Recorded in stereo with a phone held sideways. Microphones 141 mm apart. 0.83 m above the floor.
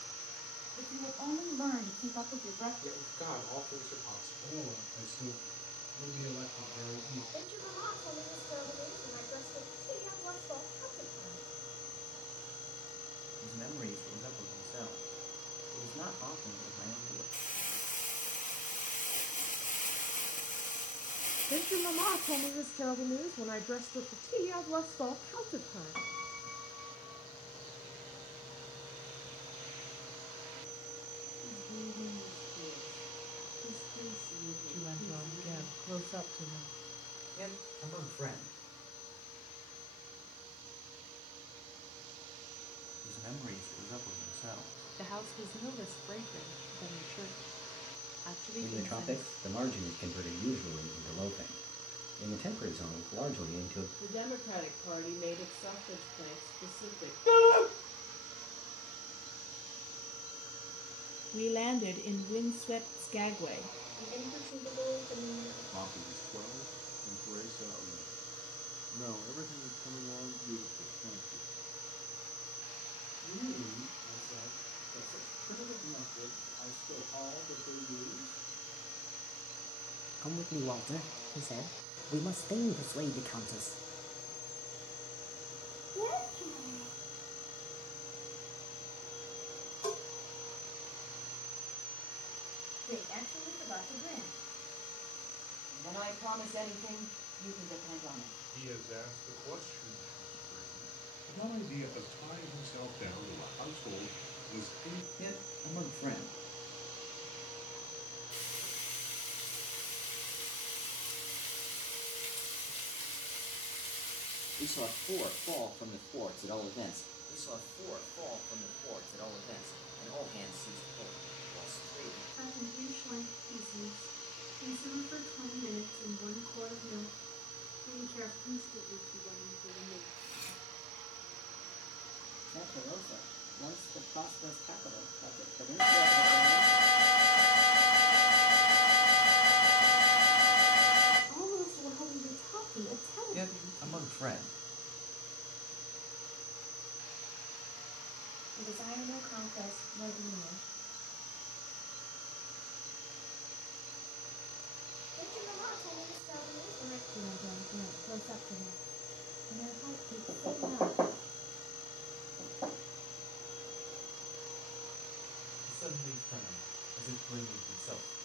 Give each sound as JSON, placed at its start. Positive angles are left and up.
{"t": 0.8, "sound": "a woman speaking", "side_deg": -10, "distance_m": 4.0}
{"t": 2.8, "sound": "a man speaking", "side_deg": 25, "distance_m": 2.5}
{"t": 4.4, "sound": "a man speaking", "side_deg": 0, "distance_m": 3.5}
{"t": 7.3, "sound": "a woman speaking", "side_deg": 35, "distance_m": 3.0}
{"t": 13.4, "sound": "a man speaking", "side_deg": 10, "distance_m": 1.5}
{"t": 17.3, "sound": "crumpling", "side_deg": 65, "distance_m": 0.7}
{"t": 21.5, "sound": "a woman speaking", "side_deg": 20, "distance_m": 0.5}
{"t": 25.9, "sound": "a piano", "side_deg": 0, "distance_m": 1.1}
{"t": 31.4, "sound": "a woman speaking", "side_deg": 60, "distance_m": 1.6}
{"t": 34.7, "sound": "a woman speaking", "side_deg": -10, "distance_m": 0.7}
{"t": 37.4, "sound": "a man speaking", "side_deg": 15, "distance_m": 4.0}
{"t": 43.0, "sound": "a man speaking", "side_deg": -20, "distance_m": 1.5}
{"t": 45.0, "sound": "a woman speaking", "side_deg": 5, "distance_m": 0.7}
{"t": 48.6, "sound": "a man speaking", "side_deg": 0, "distance_m": 1.1}
{"t": 54.0, "sound": "a woman speaking", "side_deg": 45, "distance_m": 2.0}
{"t": 57.3, "sound": "a shout", "side_deg": 75, "distance_m": 1.2}
{"t": 61.3, "sound": "a woman speaking", "side_deg": 50, "distance_m": 0.6}
{"t": 64.0, "sound": "a woman speaking", "side_deg": 70, "distance_m": 2.0}
{"t": 65.7, "sound": "a man speaking", "side_deg": -30, "distance_m": 1.2}
{"t": 68.9, "sound": "a man speaking", "side_deg": 15, "distance_m": 0.6}
{"t": 73.2, "sound": "a man speaking", "side_deg": 65, "distance_m": 2.0}
{"t": 80.2, "sound": "a man speaking", "side_deg": 15, "distance_m": 0.6}
{"t": 86.0, "sound": "a child speaking", "side_deg": 30, "distance_m": 1.7}
{"t": 89.8, "sound": "a bell", "side_deg": 35, "distance_m": 2.0}
{"t": 92.9, "sound": "a woman speaking", "side_deg": 15, "distance_m": 2.0}
{"t": 95.7, "sound": "a woman speaking", "side_deg": -15, "distance_m": 4.0}
{"t": 98.5, "sound": "a man speaking", "side_deg": 5, "distance_m": 3.5}
{"t": 101.3, "sound": "a man speaking", "side_deg": 75, "distance_m": 1.7}
{"t": 105.2, "sound": "a man speaking", "side_deg": 75, "distance_m": 1.2}
{"t": 108.3, "sound": "frying", "side_deg": 45, "distance_m": 2.0}
{"t": 114.6, "sound": "a man speaking", "side_deg": 40, "distance_m": 1.4}
{"t": 117.3, "sound": "a man speaking", "side_deg": 0, "distance_m": 1.8}
{"t": 122.3, "sound": "a woman speaking", "side_deg": -10, "distance_m": 4.5}
{"t": 128.4, "sound": "a woman speaking", "side_deg": 40, "distance_m": 1.7}
{"t": 130.2, "sound": "cutlery clinking", "side_deg": 50, "distance_m": 2.5}
{"t": 132.5, "sound": "a man speaking", "side_deg": 60, "distance_m": 2.0}
{"t": 135.8, "sound": "an alarm", "side_deg": -5, "distance_m": 3.0}
{"t": 141.3, "sound": "a woman speaking", "side_deg": 15, "distance_m": 1.2}
{"t": 143.3, "sound": "a man speaking", "side_deg": 5, "distance_m": 1.2}
{"t": 148.6, "sound": "a woman speaking", "side_deg": -5, "distance_m": 3.5}
{"t": 155.2, "sound": "a woman speaking", "side_deg": 25, "distance_m": 2.5}
{"t": 157.1, "sound": "a woman speaking", "side_deg": -5, "distance_m": 1.1}
{"t": 160.3, "sound": "knocking", "side_deg": -15, "distance_m": 4.0}
{"t": 165.7, "sound": "a man speaking", "side_deg": 5, "distance_m": 4.0}